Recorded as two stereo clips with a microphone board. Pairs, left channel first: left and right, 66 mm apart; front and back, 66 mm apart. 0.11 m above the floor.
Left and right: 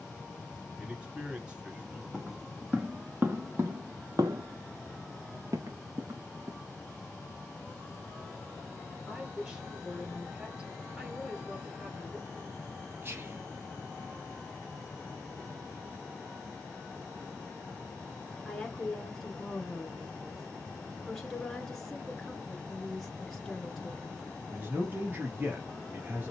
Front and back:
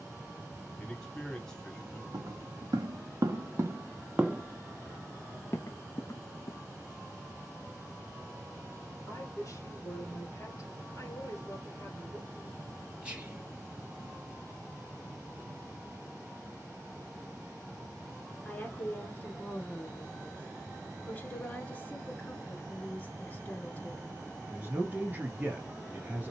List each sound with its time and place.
0.8 s a man speaking: 60° right, 1.2 m
2.1 s footsteps: 165° right, 1.2 m; by 6.6 s 40° right, 1.3 m
9.1 s a woman speaking: 20° right, 1.7 m
13.0 s whispering: 115° right, 1.7 m
18.4 s a woman speaking: 10° left, 1.1 m
24.5 s a man speaking: 130° right, 1.4 m